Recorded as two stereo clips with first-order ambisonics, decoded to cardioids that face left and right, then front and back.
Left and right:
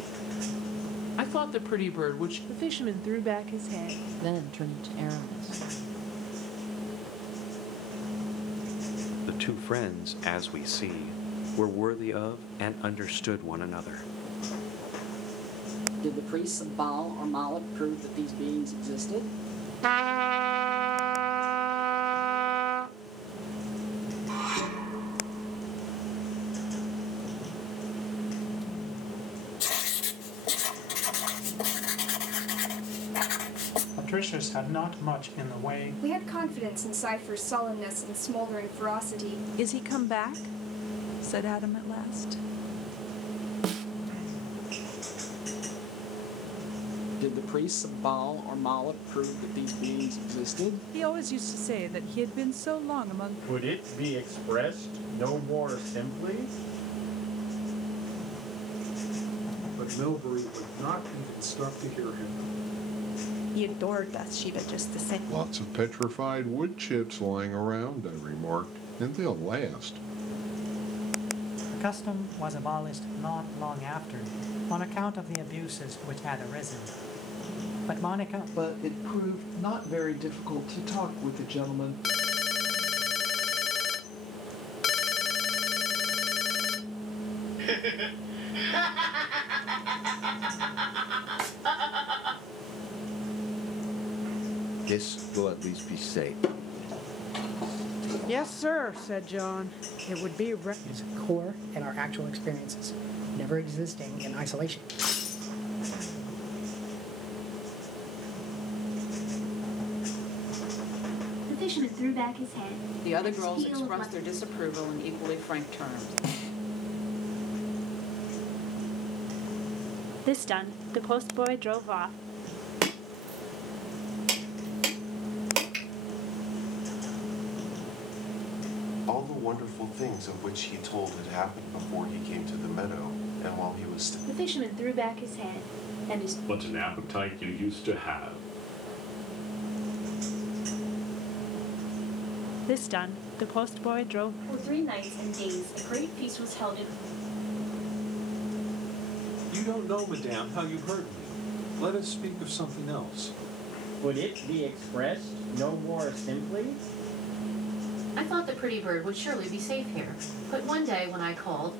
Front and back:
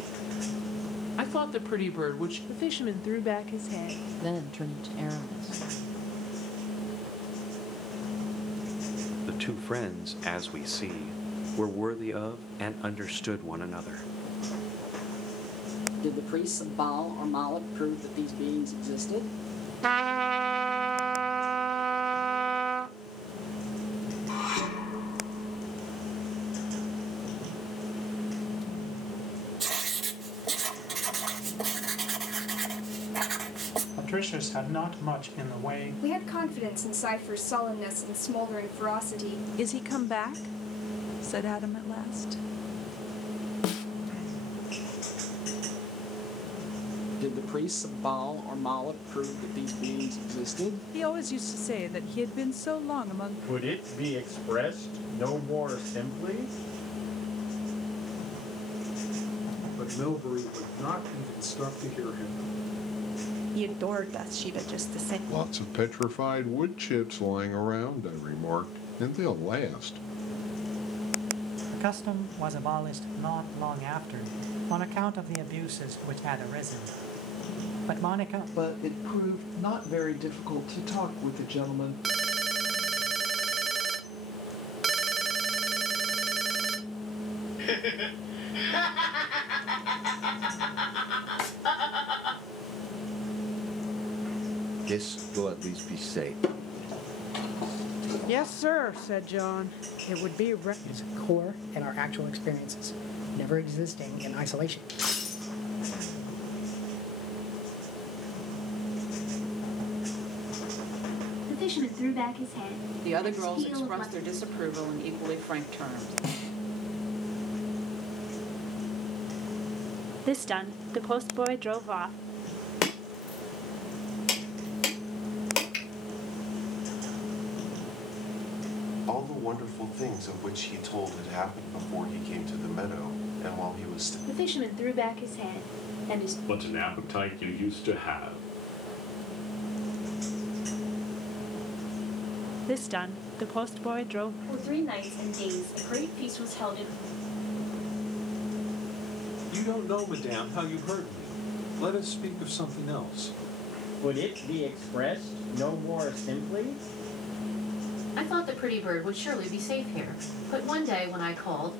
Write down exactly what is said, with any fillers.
I thought the pretty bird, which... The fisherman threw back his head. Then turned to Aramis. The two friends, as we see, were worthy of and understood one another. Did the priests of Baal or Moloch prove that these beings existed? Patricius had not much in the way. We had confidence in Cypher's sullenness and smoldering ferocity. Is he come back? Said Adam at last. Did the priests of Baal or Moloch prove that these beings existed? He always used to say that he had been so long among... Could it be expressed no more simply? But Milbury would not be instructed to hear him. He adored Bathsheba just the same. Lots of petrified wood chips lying around, I remarked, and they'll last. The custom was abolished not long after, on account of the abuses which had arisen. But Monica... But it proved not very difficult to talk with the gentleman. This will at least be safe. Yes, sir, said John. It would be... Re- is core in our actual experiences, never existing in isolation. The fisherman threw back his head. The other girls expressed their disapproval in equally frank terms. This done, the postboy drove off. All the wonderful things of which he told had happened before he came to the meadow, and while he was... St- the fisherman threw back his head, and his... What an appetite you used to have. This done, the postboy drove... For three nights and days, a great feast was held in... You don't know, madame, how you hurt me. Let us speak of something else. Would it be expressed no more simply? I thought the pretty bird would surely be safe here, but one day when I called,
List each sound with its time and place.
1.2 s a woman speaking: 55° left, 1.9 m
2.5 s a woman speaking: 40° right, 0.8 m
4.2 s a woman speaking: 85° right, 0.6 m
9.3 s a man speaking: 85° left, 0.7 m
16.0 s a woman speaking: 20° right, 3 m
19.8 s a trumpet: 115° right, 0.8 m
24.3 s dishes clattering: 30° right, 9.5 m
29.6 s writing: 105° left, 1.1 m
34.0 s a man speaking: 55° left, 3.5 m
36.0 s a woman speaking: 25° right, 2.5 m
39.6 s a woman speaking: 55° left, 0.5 m
43.6 s a snare drum: 35° right, 0.7 m
47.2 s a woman speaking: 75° left, 1.3 m
50.9 s a woman speaking: 60° right, 0.6 m
53.5 s a man speaking: 55° right, 8.5 m
59.8 s a man speaking: 60° right, 3.5 m
63.5 s a woman speaking: 125° left, 1.4 m
65.3 s a man speaking: 30° right, 1.2 m
71.7 s a man speaking: 160° left, 1.3 m
78.5 s a woman speaking: 25° left, 2.5 m
82.0 s a ringtone: 120° left, 0.7 m
87.6 s laughter: 45° right, 6 m
91.4 s a drawer: 35° right, 3.5 m
94.9 s a man speaking: 105° left, 0.9 m
96.4 s footsteps: 50° left, 2 m; by 99.1 s 10° right, 4.5 m
98.3 s a woman speaking: 10° left, 0.6 m
100.8 s a man speaking: 25° right, 1.2 m
104.9 s a dropped coin: 45° left, 0.9 m
111.5 s a woman speaking: 50° right, 9 m
113.0 s a woman speaking: 125° left, 2 m
116.2 s a snare drum: 60° left, 4 m
120.3 s a woman speaking: 110° right, 0.7 m
122.8 s chopping: 45° right, 4.5 m
125.7 s a finger snap: 25° right, 4 m
129.1 s a man speaking: 60° left, 3.5 m
134.3 s a woman speaking: 20° right, 4.5 m
136.5 s a man speaking: straight ahead, 4 m
142.7 s a woman speaking: 90° left, 0.6 m
144.5 s a woman speaking: 45° right, 8 m
149.5 s a man speaking: 30° right, 4 m
154.0 s a man speaking: 40° right, 2.0 m
158.2 s a woman speaking: 35° right, 7.5 m